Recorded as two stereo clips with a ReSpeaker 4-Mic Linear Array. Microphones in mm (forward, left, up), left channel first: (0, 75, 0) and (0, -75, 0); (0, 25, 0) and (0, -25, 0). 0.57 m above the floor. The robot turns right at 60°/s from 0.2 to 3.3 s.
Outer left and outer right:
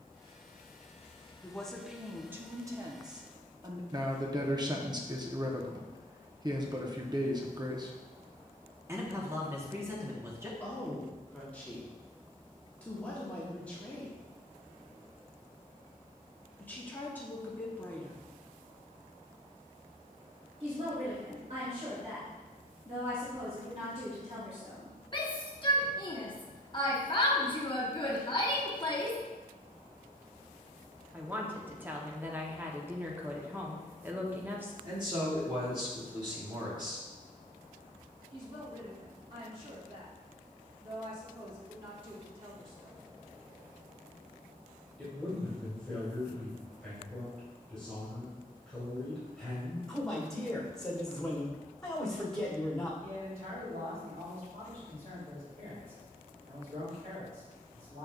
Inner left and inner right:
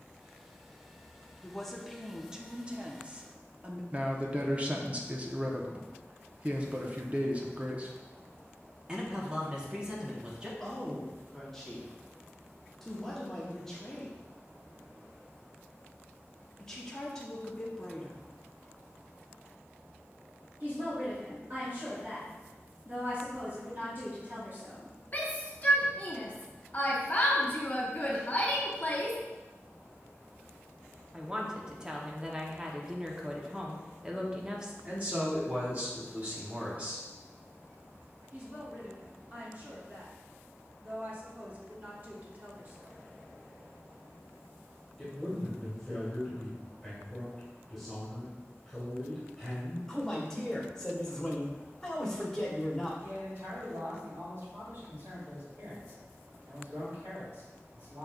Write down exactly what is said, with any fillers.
It was a pain too intense. Now the debtor's sentence is irrevocable. He has but a few days of grace. Anna Pavlovna's presentiment was just... Oh, Archie. To what have I been betrayed? But she tried to look a bit brighter. He's well rid of him, I am sure of that. Though I suppose it would not do to tell her so. Mister Enos, I found you a good hiding place. I wanted to tell him that I had a dinner coat at home. It looked enough. And so it was with Lucy Morris. He's well rid of him, I am sure of that. Though I suppose it would not do to tell her so. It wouldn't have been failure to be bankrupt, dishonored, pilloried, hanged. Oh, my dear, said Missus Wayne. I always forget you were not. He had entirely lost in all his father's concern for his appearance. And was growing carrots.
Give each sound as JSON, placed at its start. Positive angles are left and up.
{"t": 1.4, "sound": "a woman speaking", "side_deg": 10, "distance_m": 0.6}
{"t": 3.9, "sound": "a man speaking", "side_deg": -25, "distance_m": 0.6}
{"t": 8.9, "sound": "a man speaking", "side_deg": -15, "distance_m": 0.8}
{"t": 10.6, "sound": "a woman speaking", "side_deg": 10, "distance_m": 0.7}
{"t": 16.6, "sound": "a woman speaking", "side_deg": 10, "distance_m": 0.7}
{"t": 20.6, "sound": "a woman speaking", "side_deg": -40, "distance_m": 2.0}
{"t": 25.1, "sound": "a shout", "side_deg": 35, "distance_m": 0.9}
{"t": 31.1, "sound": "a woman speaking", "side_deg": -15, "distance_m": 0.7}
{"t": 34.8, "sound": "a man speaking", "side_deg": -30, "distance_m": 1.7}
{"t": 38.3, "sound": "a woman speaking", "side_deg": -35, "distance_m": 1.7}
{"t": 45.0, "sound": "a man speaking", "side_deg": 5, "distance_m": 2.0}
{"t": 49.9, "sound": "a man speaking", "side_deg": 5, "distance_m": 2.0}
{"t": 53.0, "sound": "a man speaking", "side_deg": -65, "distance_m": 1.9}